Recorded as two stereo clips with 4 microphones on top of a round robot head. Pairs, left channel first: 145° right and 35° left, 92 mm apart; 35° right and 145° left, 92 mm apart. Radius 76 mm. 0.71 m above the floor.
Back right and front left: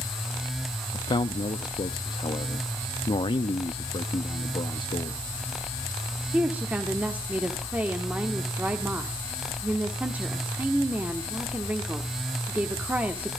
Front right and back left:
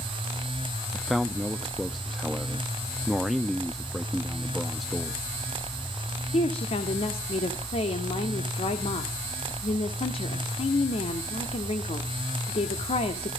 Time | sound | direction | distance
0.9 | a man speaking | 125° right | 0.8 m
6.3 | a woman speaking | 40° right | 1.8 m